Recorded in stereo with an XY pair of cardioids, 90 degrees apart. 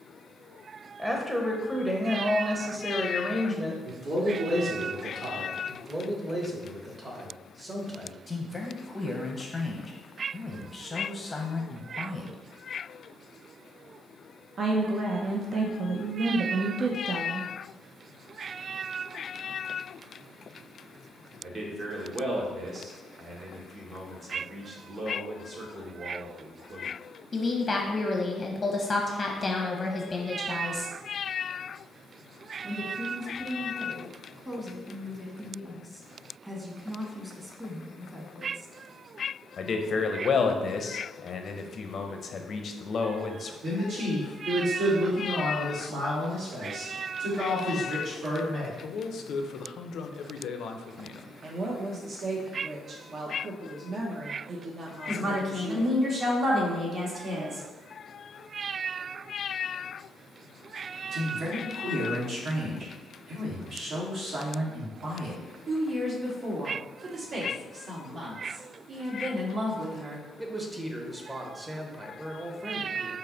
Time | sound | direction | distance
1.0 | a woman speaking | 20° right | 0.9 m
3.9 | a man speaking | 55° right | 1.8 m
5.7 | a man speaking | 30° right | 1.0 m
8.3 | a man speaking | 15° left | 0.7 m
14.6 | a woman speaking | 55° right | 0.5 m
21.4 | a man speaking | 50° right | 1.3 m
27.3 | a woman speaking | 30° left | 0.7 m
32.6 | a woman speaking | 15° right | 1.1 m
39.6 | a man speaking | 50° left | 0.6 m
43.6 | a man speaking | 70° right | 1.5 m
48.8 | a man speaking | 70° left | 0.5 m
51.4 | a woman speaking | 50° right | 0.7 m
55.1 | a woman speaking | 55° right | 1.5 m
61.1 | a man speaking | 65° right | 1.4 m
65.7 | a woman speaking | 60° right | 1.5 m
70.4 | a man speaking | 20° right | 0.8 m